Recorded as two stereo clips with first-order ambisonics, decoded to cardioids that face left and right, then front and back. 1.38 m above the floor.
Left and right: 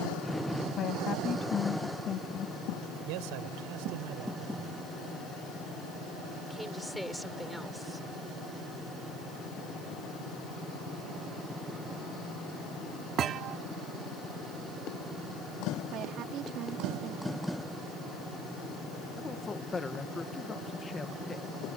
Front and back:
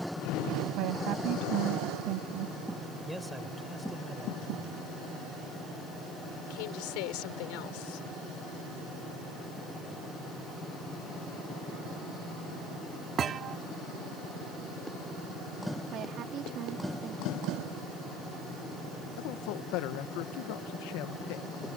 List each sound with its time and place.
0.8 s a woman speaking: 150° left
3.0 s a man speaking: 95° right
6.5 s a woman speaking: straight ahead
13.2 s a thud: 130° right
15.9 s a woman speaking: 135° right
19.2 s a man speaking: 15° left